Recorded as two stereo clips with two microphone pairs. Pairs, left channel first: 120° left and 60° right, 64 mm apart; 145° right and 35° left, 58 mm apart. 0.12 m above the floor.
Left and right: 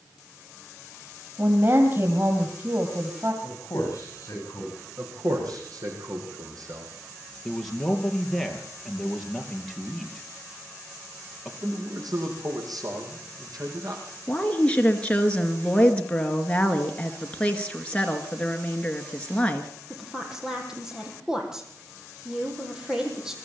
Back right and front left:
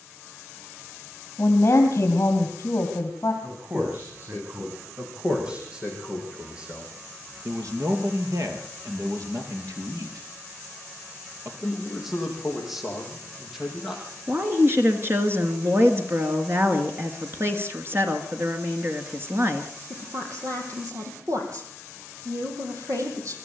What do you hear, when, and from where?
1.4 s a woman speaking: 105° right, 3.5 m
3.4 s a man speaking: 80° left, 10 m
5.0 s a man speaking: 40° right, 6.5 m
7.5 s a man speaking: 35° left, 3 m
11.6 s a man speaking: 50° right, 6 m
14.3 s a woman speaking: 50° left, 2 m
19.9 s a woman speaking: 15° left, 4.5 m